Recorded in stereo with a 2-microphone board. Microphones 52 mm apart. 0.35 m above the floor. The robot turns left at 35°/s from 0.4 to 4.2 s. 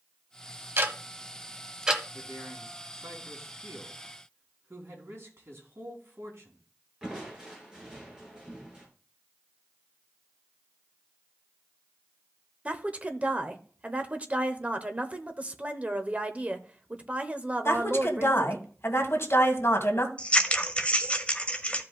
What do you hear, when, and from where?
0.8 s ticking: 45° right (ahead or behind), 1.2 m; by 2.0 s 10° right (ahead or behind), 1.2 m
2.1 s a man speaking: 45° right, 3.5 m; by 6.6 s 115° right, 3.5 m
7.0 s crushing: 15° right (ahead or behind), 4 m
12.7 s a woman speaking: 25° right (ahead or behind), 1.0 m
17.6 s a woman speaking: 55° left (ahead or behind), 2 m
20.2 s scissors: 25° left (ahead or behind), 1.0 m